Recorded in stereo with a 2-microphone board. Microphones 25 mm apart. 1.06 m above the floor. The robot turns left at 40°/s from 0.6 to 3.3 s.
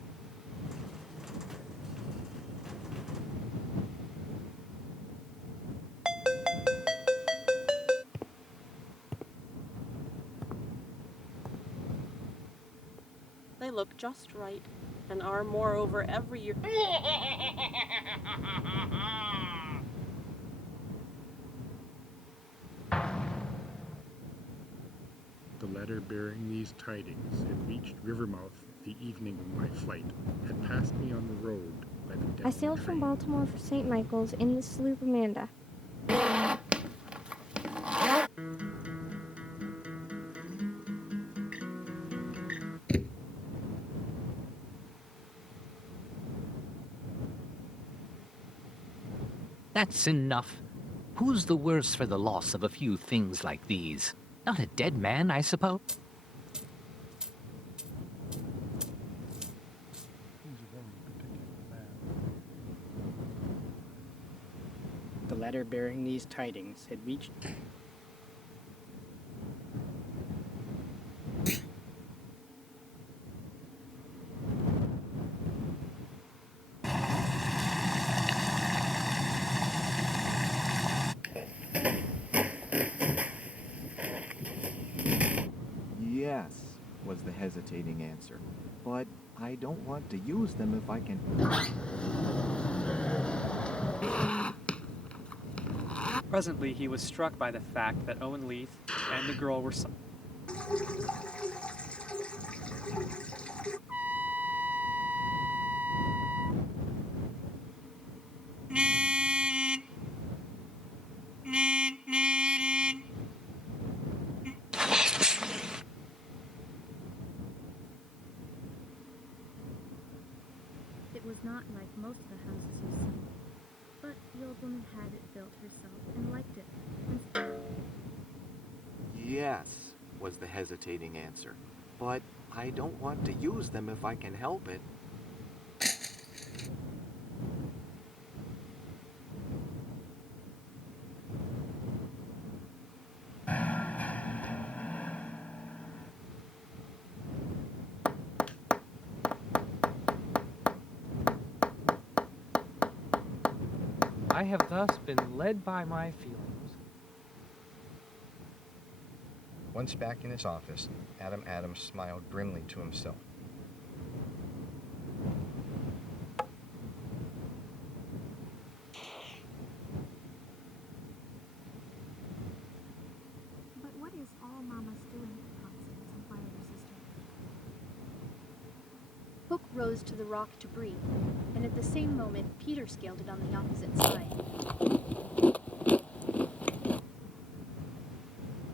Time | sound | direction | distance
6.0 | a ringtone | 25° right (ahead or behind) | ?
8.1 | footsteps | 25° right (ahead or behind) | ?
13.6 | a woman speaking | 10° left (ahead or behind) | ?
16.6 | laughter | 45° right (ahead or behind) | ?
22.9 | an explosion | 35° left (ahead or behind) | ?
25.6 | a man speaking | 15° right (ahead or behind) | ?
32.4 | a woman speaking | 20° right (ahead or behind) | ?
36.1 | a zipper | 55° right (ahead or behind) | ?
38.4 | a guitar | 55° right (ahead or behind) | ?
42.9 | a thud | 55° left (ahead or behind) | ?
49.8 | a man speaking | 40° right (ahead or behind) | ?
55.9 | a dropped coin | 30° right (ahead or behind) | ?
60.4 | a man speaking | 70° right (ahead or behind) | ?
65.3 | a man speaking | 5° left (ahead or behind) | ?
67.4 | a door slam | 55° right (ahead or behind) | ?
71.5 | a clunk | 5° right (ahead or behind) | ?
76.8 | boiling | centre (ahead or behind) | ?
81.2 | a squeak | 65° right (ahead or behind) | ?
85.9 | a man speaking | 55° left (ahead or behind) | ?
91.3 | a sliding door | 40° left (ahead or behind) | ?
94.0 | a zipper | 45° left (ahead or behind) | ?
96.3 | a man speaking | 15° right (ahead or behind) | ?
98.9 | a gunshot | 40° left (ahead or behind) | ?
100.5 | dripping | 50° left (ahead or behind) | ?
103.9 | a trumpet | 75° right (ahead or behind) | ?
108.7 | a car horn | 40° right (ahead or behind) | ?
114.7 | a sneeze | 30° right (ahead or behind) | ?
121.1 | a woman speaking | 75° right (ahead or behind) | ?
127.3 | a snare drum | 50° right (ahead or behind) | ?
129.1 | a man speaking | 75° right (ahead or behind) | ?
135.8 | breaking glass | 5° left (ahead or behind) | ?
143.5 | knocking | 75° left (ahead or behind) | ?
148.1 | tapping | 60° left (ahead or behind) | ?
154.3 | a man speaking | 45° right (ahead or behind) | ?
159.7 | a man speaking | 45° right (ahead or behind) | ?
166.4 | tapping | centre (ahead or behind) | ?
168.9 | a gunshot | 20° left (ahead or behind) | ?
173.8 | a woman speaking | 20° left (ahead or behind) | ?
179.5 | a woman speaking | 35° left (ahead or behind) | ?
184.0 | chewing | 70° left (ahead or behind) | ?